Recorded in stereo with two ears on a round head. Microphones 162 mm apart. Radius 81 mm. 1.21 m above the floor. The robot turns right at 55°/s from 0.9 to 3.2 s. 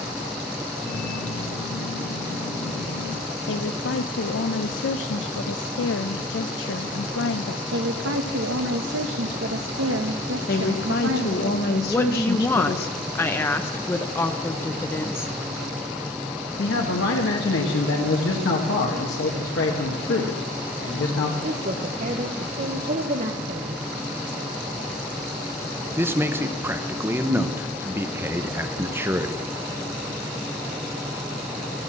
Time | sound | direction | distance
3.5 | a woman speaking | 70° left (ahead or behind) | 0.7 m
7.7 | a woman speaking | 80° right | 1.0 m
10.5 | a woman speaking | 60° left (ahead or behind) | 1.7 m
11.9 | a woman speaking | 15° left (ahead or behind) | 0.7 m
16.6 | a man speaking | 75° left (ahead or behind) | 1.7 m
21.4 | a woman speaking | 45° right (ahead or behind) | 1.2 m
26.0 | a man speaking | 15° right (ahead or behind) | 0.8 m